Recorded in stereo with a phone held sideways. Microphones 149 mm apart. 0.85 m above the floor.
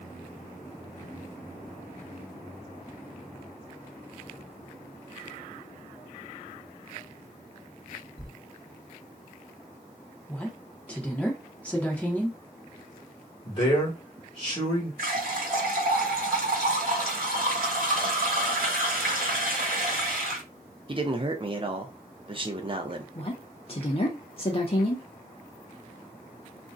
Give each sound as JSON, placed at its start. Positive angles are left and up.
{"t": 8.2, "sound": "a thud", "side_deg": 5, "distance_m": 0.6}
{"t": 10.3, "sound": "a woman speaking", "side_deg": 10, "distance_m": 0.8}
{"t": 13.4, "sound": "a man speaking", "side_deg": 35, "distance_m": 1.2}
{"t": 15.0, "sound": "a running tap", "side_deg": -75, "distance_m": 1.0}
{"t": 20.9, "sound": "a man speaking", "side_deg": -35, "distance_m": 0.6}
{"t": 23.1, "sound": "a woman speaking", "side_deg": 40, "distance_m": 0.6}